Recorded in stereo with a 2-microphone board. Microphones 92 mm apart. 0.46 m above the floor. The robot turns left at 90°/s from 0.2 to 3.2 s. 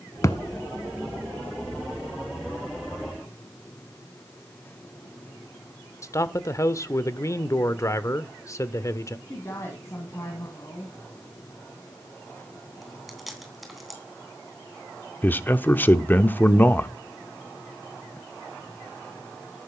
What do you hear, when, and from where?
0.2 s a thud: 35° left (ahead or behind), 0.9 m; by 0.4 s 45° left (ahead or behind), 0.9 m
6.0 s a man speaking: 35° left (ahead or behind), 0.9 m
9.3 s a woman speaking: 35° left (ahead or behind), 3 m
12.8 s chewing: centre (ahead or behind), 3 m
15.2 s a man speaking: 20° left (ahead or behind), 0.8 m